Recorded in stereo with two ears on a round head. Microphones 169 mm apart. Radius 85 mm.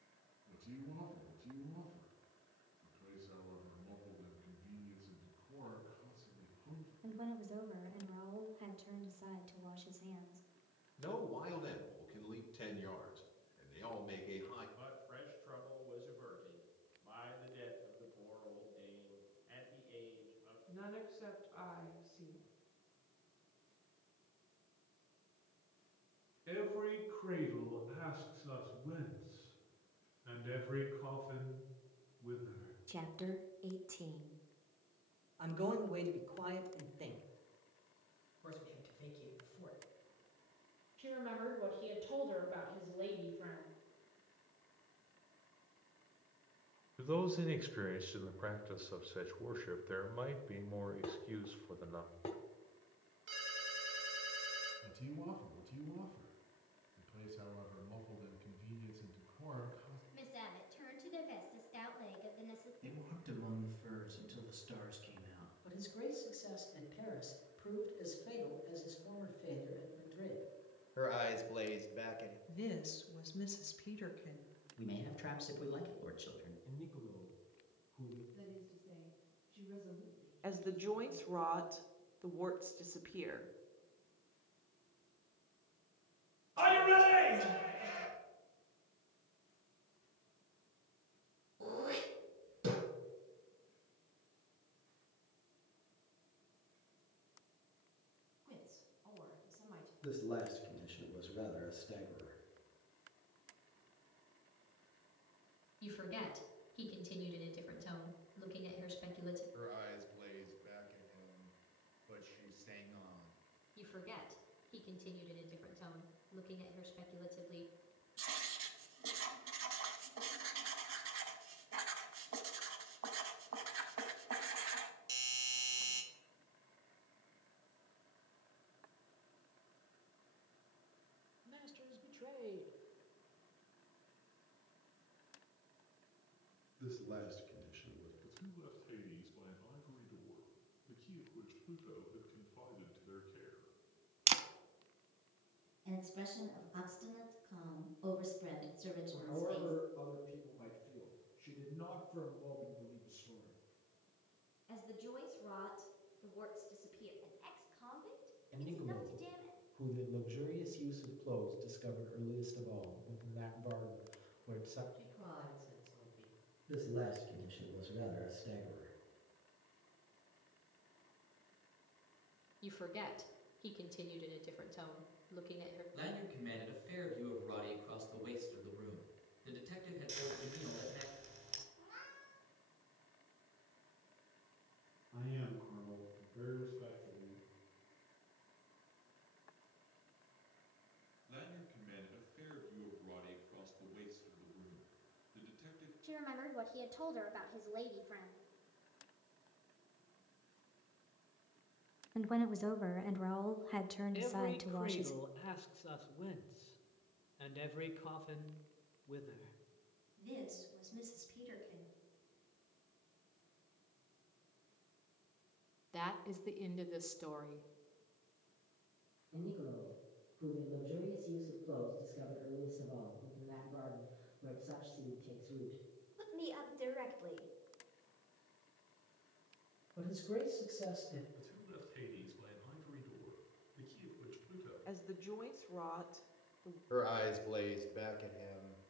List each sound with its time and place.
0.5 s a man speaking: 35° right (ahead or behind), 4 m
7.0 s a woman speaking: 35° right (ahead or behind), 1.1 m
11.0 s a man speaking: 25° left (ahead or behind), 1.8 m
14.8 s a man speaking: 10° right (ahead or behind), 3.5 m
20.7 s a woman speaking: 5° right (ahead or behind), 4.5 m
26.5 s a man speaking: 10° right (ahead or behind), 5.5 m
32.9 s a woman speaking: 15° right (ahead or behind), 1.0 m
35.4 s a man speaking: 35° right (ahead or behind), 1.6 m
38.4 s a man speaking: 65° left (ahead or behind), 3.5 m
41.0 s a woman speaking: 35° right (ahead or behind), 1.9 m
47.0 s a man speaking: 10° right (ahead or behind), 1.1 m
51.0 s dishes clattering: 35° left (ahead or behind), 1.1 m
53.3 s a ringtone: 70° right (ahead or behind), 4.5 m
54.8 s a man speaking: 35° right (ahead or behind), 1.4 m
60.1 s a woman speaking: 40° left (ahead or behind), 2.5 m
62.8 s a man speaking: 45° right (ahead or behind), 3 m
65.6 s a man speaking: 70° left (ahead or behind), 3 m
71.0 s a man speaking: 35° left (ahead or behind), 1.1 m
72.5 s a woman speaking: 60° left (ahead or behind), 1.5 m
74.8 s a man speaking: 60° left (ahead or behind), 2.5 m
76.7 s a man speaking: centre (ahead or behind), 3.5 m
78.3 s a woman speaking: 45° right (ahead or behind), 5.5 m
80.4 s a woman speaking: 10° right (ahead or behind), 0.9 m
86.6 s a shout: 20° right (ahead or behind), 6 m
91.6 s throat clearing: 80° right, 3.5 m
98.5 s a woman speaking: 15° right (ahead or behind), 4.5 m
100.0 s a man speaking: 25° left (ahead or behind), 3 m
105.8 s a woman speaking: 60° left (ahead or behind), 2.5 m
109.5 s a man speaking: 55° right (ahead or behind), 2.0 m
113.8 s a woman speaking: 10° left (ahead or behind), 1.6 m
118.2 s writing: 75° right (ahead or behind), 1.0 m
125.1 s a doorbell: 20° right (ahead or behind), 1.2 m
131.4 s a man speaking: 25° right (ahead or behind), 1.0 m
136.8 s a man speaking: 55° right (ahead or behind), 2 m
138.2 s a man speaking: 30° left (ahead or behind), 4.5 m
144.3 s a camera shutter: 35° right (ahead or behind), 0.5 m
145.8 s a woman speaking: 30° right (ahead or behind), 4.5 m
149.1 s a man speaking: 15° left (ahead or behind), 4 m
154.7 s a woman speaking: 30° left (ahead or behind), 5.5 m
157.2 s a woman speaking: 5° right (ahead or behind), 3 m
158.5 s a man speaking: 45° right (ahead or behind), 2 m
164.9 s a man speaking: 10° right (ahead or behind), 5 m
166.7 s a man speaking: 75° right (ahead or behind), 6 m
172.6 s a woman speaking: 20° left (ahead or behind), 1.4 m
175.9 s a man speaking: 65° right (ahead or behind), 4 m
180.1 s frying: 40° right (ahead or behind), 1.8 m
181.8 s a cat meowing: 80° right, 6 m
185.1 s a man speaking: 15° right (ahead or behind), 3.5 m
191.3 s a man speaking: 50° right (ahead or behind), 2.5 m
196.0 s a woman speaking: 15° right (ahead or behind), 0.9 m
202.2 s a woman speaking: centre (ahead or behind), 0.7 m
204.1 s a man speaking: 35° left (ahead or behind), 0.9 m
210.2 s a woman speaking: 60° right (ahead or behind), 3 m
215.9 s a woman speaking: centre (ahead or behind), 0.8 m
219.3 s a man speaking: 55° right (ahead or behind), 5.5 m
226.2 s a woman speaking: 10° right (ahead or behind), 1.7 m
230.0 s a man speaking: centre (ahead or behind), 2.5 m
231.3 s a man speaking: 65° right (ahead or behind), 2.5 m
234.8 s a woman speaking: 15° left (ahead or behind), 0.8 m
236.9 s a man speaking: 25° left (ahead or behind), 1.5 m